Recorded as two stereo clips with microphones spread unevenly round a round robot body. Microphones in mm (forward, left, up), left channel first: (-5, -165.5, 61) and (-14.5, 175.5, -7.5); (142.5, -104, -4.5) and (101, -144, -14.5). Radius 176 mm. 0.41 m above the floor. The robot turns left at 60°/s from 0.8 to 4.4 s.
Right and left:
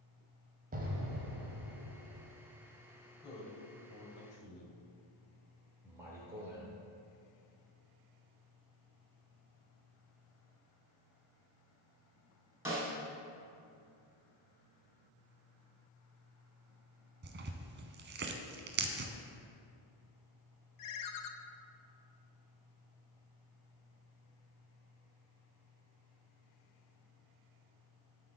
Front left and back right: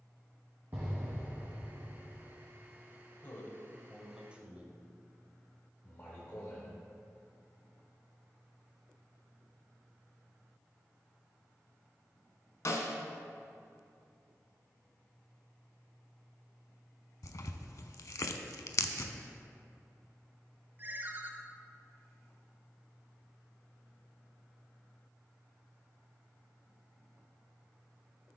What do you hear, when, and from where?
0.7 s an explosion: 155° left, 1.0 m; by 2.3 s 65° left, 1.0 m
3.2 s a man speaking: straight ahead, 2 m; by 4.8 s 75° right, 2 m
5.8 s a man speaking: 40° left, 1.5 m
12.7 s a snare drum: 10° left, 1.2 m
17.2 s tearing paper: 25° left, 0.6 m
20.8 s a ringtone: 110° right, 0.7 m